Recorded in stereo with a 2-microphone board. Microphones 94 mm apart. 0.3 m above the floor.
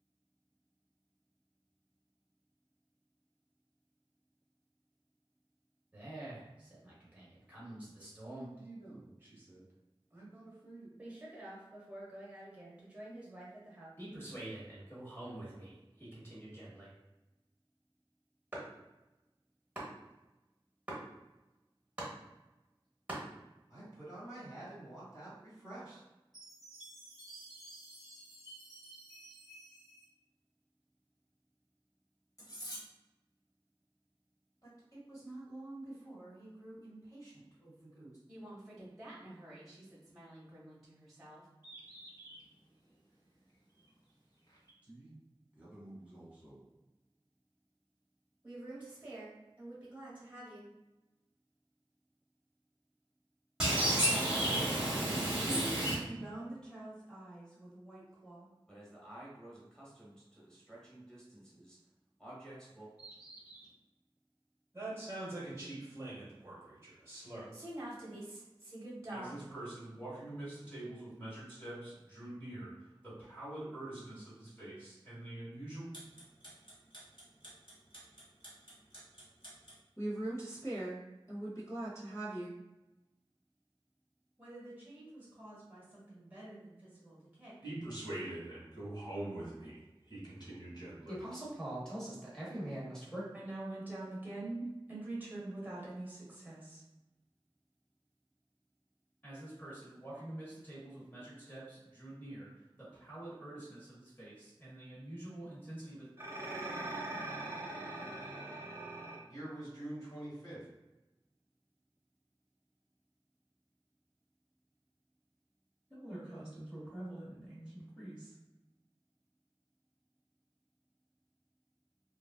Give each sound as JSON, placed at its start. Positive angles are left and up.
{"t": 5.9, "sound": "a man speaking", "side_deg": -15, "distance_m": 1.1}
{"t": 8.6, "sound": "a man speaking", "side_deg": -25, "distance_m": 1.0}
{"t": 11.0, "sound": "a woman speaking", "side_deg": -15, "distance_m": 0.9}
{"t": 14.0, "sound": "a man speaking", "side_deg": 25, "distance_m": 1.0}
{"t": 18.5, "sound": "chopping", "side_deg": -15, "distance_m": 1.0}
{"t": 23.7, "sound": "a man speaking", "side_deg": 35, "distance_m": 1.8}
{"t": 26.3, "sound": "a chime", "side_deg": 0, "distance_m": 1.4}
{"t": 32.4, "sound": "cutlery clinking", "side_deg": 40, "distance_m": 0.9}
{"t": 34.6, "sound": "a woman speaking", "side_deg": 35, "distance_m": 1.8}
{"t": 38.3, "sound": "a woman speaking", "side_deg": -5, "distance_m": 1.1}
{"t": 41.6, "sound": "a bird", "side_deg": 45, "distance_m": 0.6}
{"t": 44.8, "sound": "a man speaking", "side_deg": -15, "distance_m": 1.5}
{"t": 48.4, "sound": "a woman speaking", "side_deg": -15, "distance_m": 1.7}
{"t": 53.6, "sound": "a bird", "side_deg": -5, "distance_m": 1.2}
{"t": 56.0, "sound": "a woman speaking", "side_deg": 10, "distance_m": 1.0}
{"t": 58.7, "sound": "a man speaking", "side_deg": 5, "distance_m": 1.1}
{"t": 63.0, "sound": "a bird", "side_deg": 45, "distance_m": 2.0}
{"t": 64.7, "sound": "a man speaking", "side_deg": -25, "distance_m": 1.1}
{"t": 67.5, "sound": "a woman speaking", "side_deg": -30, "distance_m": 1.1}
{"t": 69.1, "sound": "a man speaking", "side_deg": 25, "distance_m": 1.7}
{"t": 75.9, "sound": "ticking", "side_deg": 75, "distance_m": 1.4}
{"t": 80.0, "sound": "a woman speaking", "side_deg": 30, "distance_m": 1.1}
{"t": 84.4, "sound": "a woman speaking", "side_deg": -20, "distance_m": 1.4}
{"t": 87.6, "sound": "a man speaking", "side_deg": 55, "distance_m": 1.4}
{"t": 91.1, "sound": "a man speaking", "side_deg": 5, "distance_m": 0.9}
{"t": 93.3, "sound": "a woman speaking", "side_deg": -20, "distance_m": 0.9}
{"t": 99.2, "sound": "a man speaking", "side_deg": 20, "distance_m": 1.0}
{"t": 106.2, "sound": "dishes clattering", "side_deg": -30, "distance_m": 0.7}
{"t": 109.3, "sound": "a man speaking", "side_deg": 45, "distance_m": 2.0}
{"t": 115.9, "sound": "a woman speaking", "side_deg": 10, "distance_m": 1.3}